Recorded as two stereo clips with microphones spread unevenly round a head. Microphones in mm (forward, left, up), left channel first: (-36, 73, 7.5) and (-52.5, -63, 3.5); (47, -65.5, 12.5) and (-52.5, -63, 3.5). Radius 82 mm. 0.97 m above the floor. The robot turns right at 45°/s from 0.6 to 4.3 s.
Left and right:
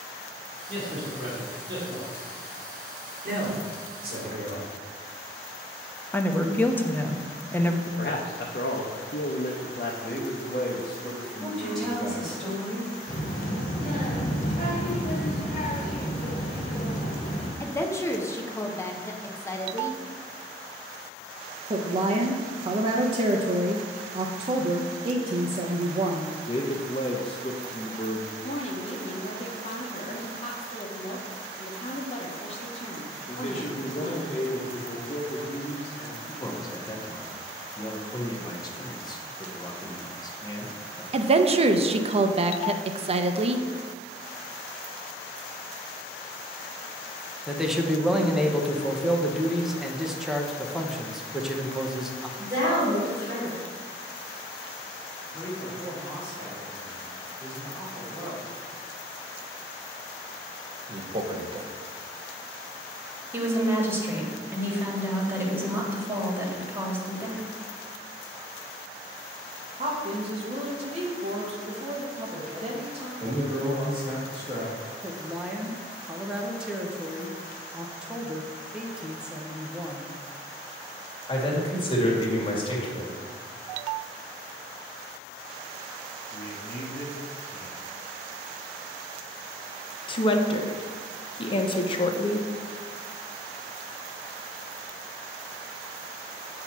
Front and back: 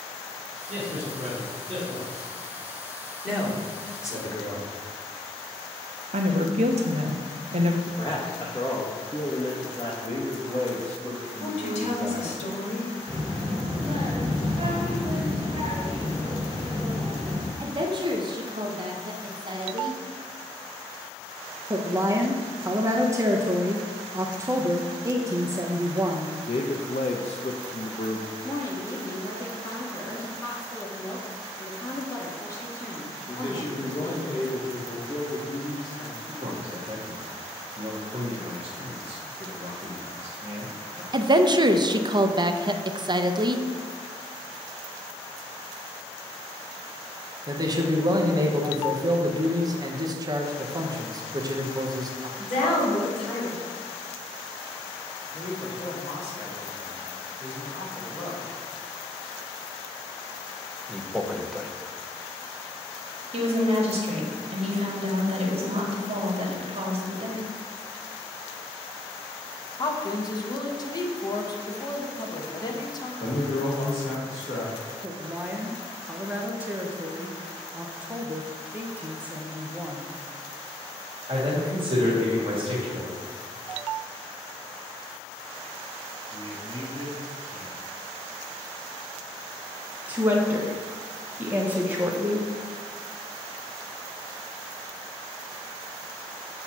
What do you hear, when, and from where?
0.7 s a man speaking: 165° left, 2.5 m; by 2.3 s 125° right, 2.5 m
3.2 s a man speaking: 100° right, 2.5 m; by 4.7 s 50° right, 2.5 m
6.1 s a woman speaking: 160° left, 0.7 m
7.8 s a man speaking: 65° left, 0.7 m
10.0 s a man speaking: 45° left, 1.2 m
11.4 s a woman speaking: 5° right, 1.8 m
13.1 s a child speaking: 120° left, 2 m
17.6 s a woman speaking: 155° left, 0.7 m
21.7 s a woman speaking: 135° right, 0.7 m
26.5 s a man speaking: 25° left, 0.5 m
28.4 s a woman speaking: 60° left, 1.0 m
33.3 s a man speaking: 45° left, 1.0 m
36.3 s a man speaking: 145° left, 1.2 m
41.1 s a woman speaking: 140° right, 0.6 m
47.5 s a man speaking: straight behind, 0.8 m
52.4 s a woman speaking: 30° right, 3 m
55.3 s a man speaking: 10° right, 2.5 m
60.9 s a man speaking: 100° right, 0.7 m
63.3 s a woman speaking: 170° right, 1.6 m
69.8 s a woman speaking: 50° right, 1.2 m
73.2 s a man speaking: 30° right, 1.6 m
75.0 s a woman speaking: 165° right, 0.8 m
81.3 s a man speaking: 135° left, 1.9 m
86.3 s a man speaking: 80° left, 1.3 m
90.1 s a woman speaking: 120° left, 0.7 m